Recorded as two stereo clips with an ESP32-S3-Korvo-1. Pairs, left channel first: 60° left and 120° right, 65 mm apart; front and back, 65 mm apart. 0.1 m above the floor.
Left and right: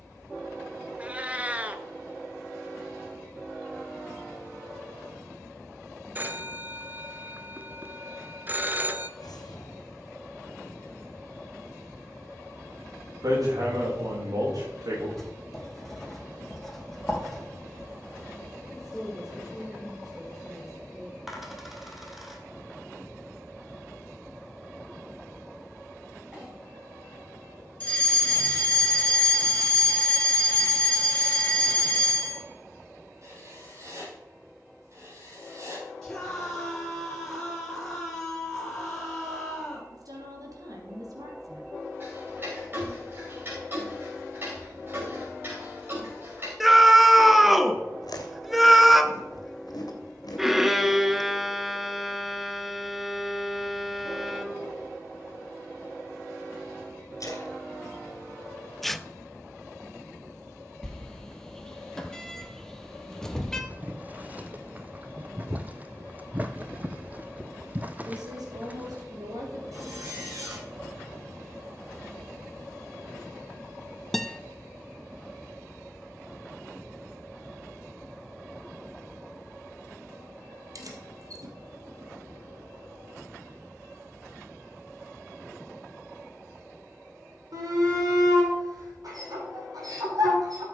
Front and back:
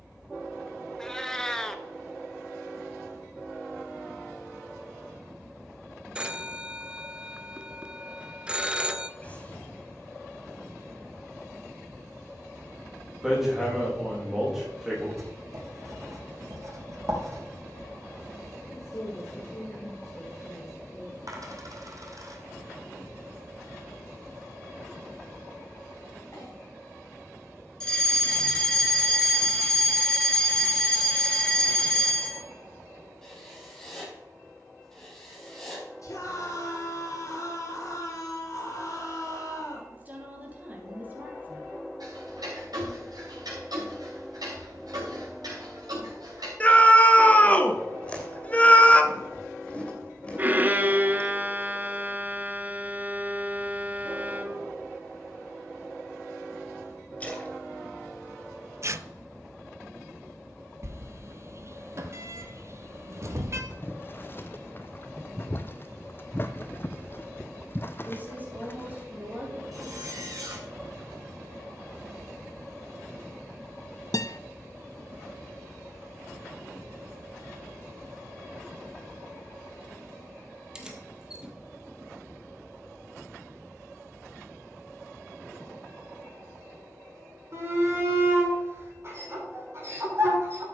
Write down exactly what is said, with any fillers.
Sledgehammer on mulch table. This is almost normal.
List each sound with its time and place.
1.0 s a cat meowing: 75° right, 0.9 m
6.2 s a phone ringing: 125° right, 0.9 m
9.2 s an explosion: 70° left, 2 m
13.2 s hammering: 95° right, 5.5 m
15.2 s writing: 145° left, 4 m
18.6 s a woman speaking: 35° right, 6 m
21.3 s a dropped coin: 155° left, 2.5 m
26.3 s a clink: 50° right, 6.5 m
27.8 s a fire alarm: 50° left, 2.5 m
33.2 s writing: 80° right, 4.5 m
36.0 s a scream: 20° right, 3 m
39.9 s a woman speaking: 120° right, 3.5 m
42.0 s ticking: 175° right, 5.5 m
46.6 s a scream: 35° right, 1.3 m
48.0 s chewing: 70° left, 2 m
50.4 s a violin: 160° left, 0.8 m
57.2 s a splash: 65° left, 2.5 m
58.8 s tearing paper: 145° left, 0.5 m
60.8 s a sliding door: 140° left, 1.2 m
63.7 s boiling: 55° right, 0.9 m
68.0 s a woman speaking: 120° right, 5 m
69.7 s a zipper: 155° right, 3.5 m
74.1 s a guitar: 25° right, 0.6 m
80.8 s keys jangling: 105° right, 2 m
87.5 s a shout: 135° right, 5.5 m